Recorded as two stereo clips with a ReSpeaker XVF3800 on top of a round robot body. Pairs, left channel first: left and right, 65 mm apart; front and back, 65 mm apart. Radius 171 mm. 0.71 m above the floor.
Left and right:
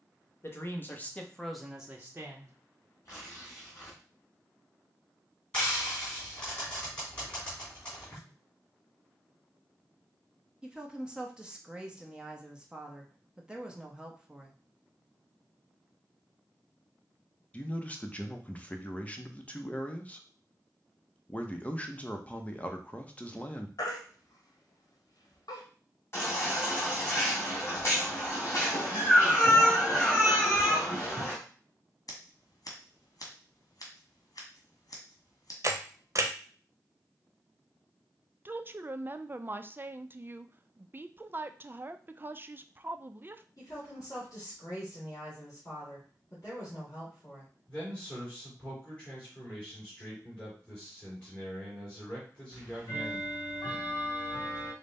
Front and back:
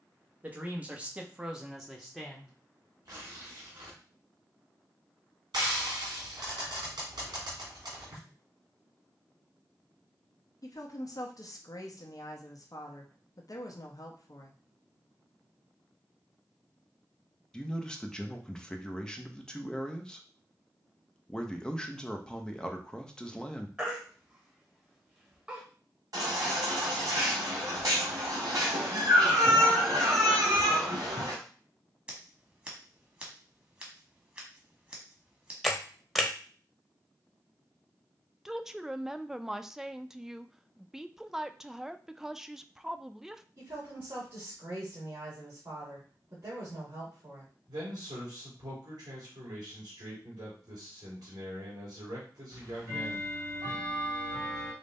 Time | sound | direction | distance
0.4 | a man speaking | 120° left | 1.4 m
3.0 | tearing paper | 140° left | 2.5 m
5.5 | frying | 160° left | 3 m
10.6 | a woman speaking | 15° right | 1.0 m
17.5 | a man speaking | 65° left | 0.9 m
23.8 | a baby crying | 105° left | 1.2 m
26.1 | a baby crying | 145° left | 2.0 m
32.1 | scissors | 110° left | 1.5 m
35.6 | a camera shutter | 85° right | 1.1 m
38.5 | a woman speaking | 100° right | 0.6 m
43.6 | a woman speaking | 135° left | 3 m
47.7 | a man speaking | 160° left | 3 m
52.5 | ticking | 135° left | 2.5 m